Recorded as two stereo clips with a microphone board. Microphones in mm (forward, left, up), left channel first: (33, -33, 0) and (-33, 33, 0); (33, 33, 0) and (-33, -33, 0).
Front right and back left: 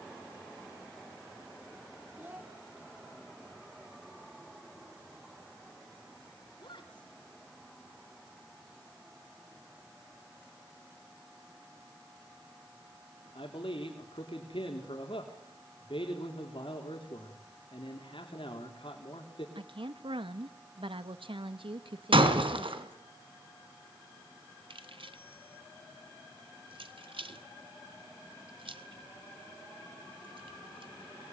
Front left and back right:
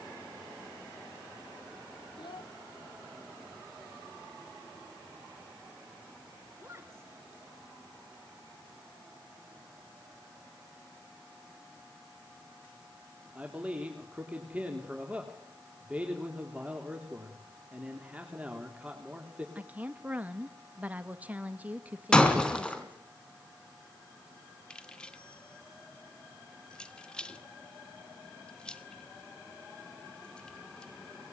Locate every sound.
2.2 s a child speaking: 70° left, 1.5 m
6.6 s a woman speaking: 75° right, 5.5 m
13.3 s a man speaking: 60° right, 3.5 m
19.6 s a woman speaking: 150° left, 1.4 m
22.1 s breaking glass: 125° left, 4 m
24.7 s keys jangling: 125° left, 1.8 m